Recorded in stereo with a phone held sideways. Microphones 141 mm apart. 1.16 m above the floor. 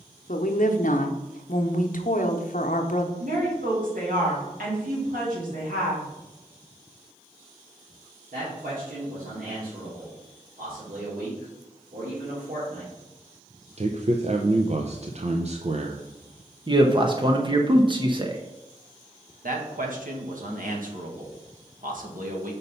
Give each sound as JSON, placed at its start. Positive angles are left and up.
{"t": 0.3, "sound": "a woman speaking", "side_deg": 70, "distance_m": 0.8}
{"t": 3.2, "sound": "a woman speaking", "side_deg": -80, "distance_m": 3.0}
{"t": 8.3, "sound": "a man speaking", "side_deg": -85, "distance_m": 3.0}
{"t": 13.8, "sound": "a man speaking", "side_deg": -50, "distance_m": 0.5}
{"t": 16.7, "sound": "a man speaking", "side_deg": -35, "distance_m": 0.7}
{"t": 19.4, "sound": "a man speaking", "side_deg": -70, "distance_m": 1.4}